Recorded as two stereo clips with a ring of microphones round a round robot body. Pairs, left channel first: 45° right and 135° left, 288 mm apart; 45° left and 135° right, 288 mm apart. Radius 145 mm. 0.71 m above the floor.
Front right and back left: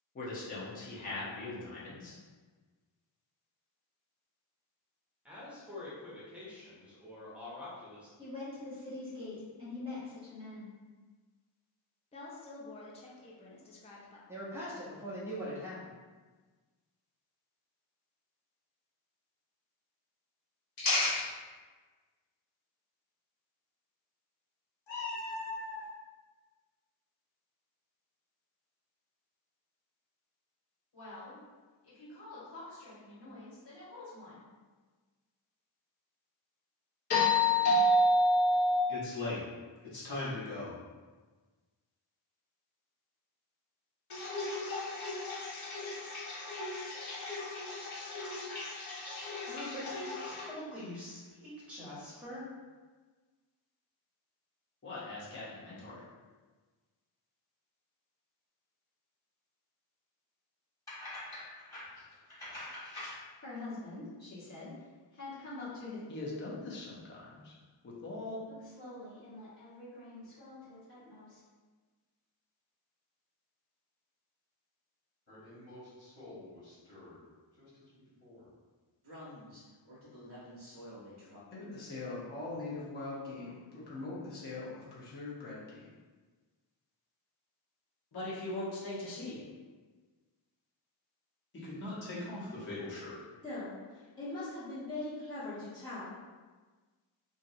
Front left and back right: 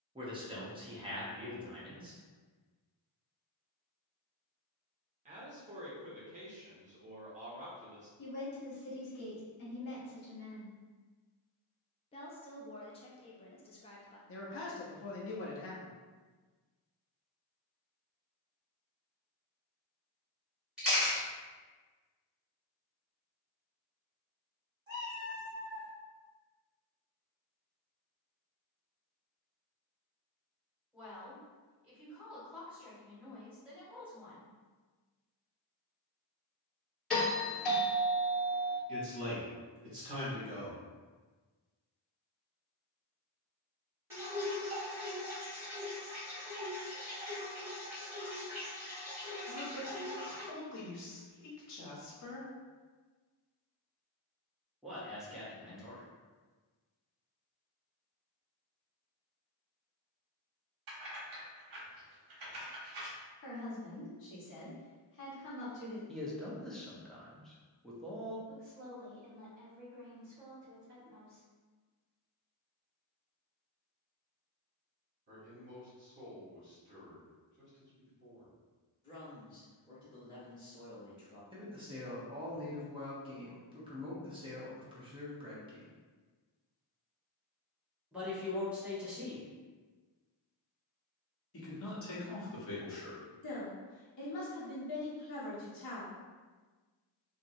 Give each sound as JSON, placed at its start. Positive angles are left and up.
{"t": 0.1, "sound": "a man speaking", "azimuth_deg": -75, "distance_m": 0.8}
{"t": 5.2, "sound": "a man speaking", "azimuth_deg": -145, "distance_m": 0.8}
{"t": 8.2, "sound": "a woman speaking", "azimuth_deg": 75, "distance_m": 1.2}
{"t": 12.1, "sound": "a woman speaking", "azimuth_deg": 0, "distance_m": 0.5}
{"t": 14.3, "sound": "a man speaking", "azimuth_deg": 55, "distance_m": 0.6}
{"t": 20.8, "sound": "a camera shutter", "azimuth_deg": -50, "distance_m": 1.7}
{"t": 24.9, "sound": "a cat meowing", "azimuth_deg": -60, "distance_m": 1.3}
{"t": 30.9, "sound": "a woman speaking", "azimuth_deg": -50, "distance_m": 1.9}
{"t": 37.1, "sound": "a doorbell", "azimuth_deg": -40, "distance_m": 1.7}
{"t": 38.9, "sound": "a man speaking", "azimuth_deg": -70, "distance_m": 1.6}
{"t": 44.1, "sound": "dripping", "azimuth_deg": -55, "distance_m": 1.8}
{"t": 49.5, "sound": "a woman speaking", "azimuth_deg": 50, "distance_m": 1.1}
{"t": 54.8, "sound": "a man speaking", "azimuth_deg": -50, "distance_m": 1.0}
{"t": 60.9, "sound": "keys jangling", "azimuth_deg": -125, "distance_m": 1.2}
{"t": 63.4, "sound": "a woman speaking", "azimuth_deg": 5, "distance_m": 1.4}
{"t": 66.1, "sound": "a man speaking", "azimuth_deg": -45, "distance_m": 0.6}
{"t": 68.5, "sound": "a woman speaking", "azimuth_deg": -75, "distance_m": 1.6}
{"t": 75.3, "sound": "a man speaking", "azimuth_deg": -80, "distance_m": 1.5}
{"t": 79.0, "sound": "a man speaking", "azimuth_deg": 115, "distance_m": 0.8}
{"t": 81.5, "sound": "a man speaking", "azimuth_deg": -75, "distance_m": 0.9}
{"t": 88.1, "sound": "a man speaking", "azimuth_deg": -50, "distance_m": 1.1}
{"t": 91.5, "sound": "a man speaking", "azimuth_deg": 5, "distance_m": 1.3}
{"t": 93.4, "sound": "a woman speaking", "azimuth_deg": 30, "distance_m": 0.9}